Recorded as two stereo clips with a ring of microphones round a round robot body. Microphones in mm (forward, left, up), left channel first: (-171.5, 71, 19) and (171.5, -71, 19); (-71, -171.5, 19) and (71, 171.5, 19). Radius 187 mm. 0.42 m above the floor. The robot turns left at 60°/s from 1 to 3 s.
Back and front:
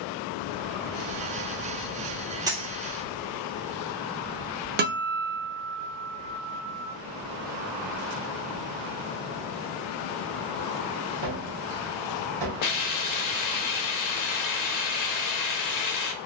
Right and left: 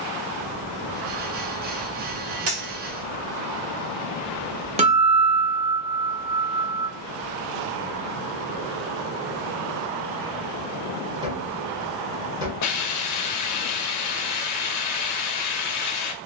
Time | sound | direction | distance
2.5 | a dropped coin | 60° left | 1.7 m
4.8 | a guitar | 10° left | 0.6 m
11.2 | a cupboard door | 5° right | 1.5 m
12.6 | a hiss | 160° right | 0.7 m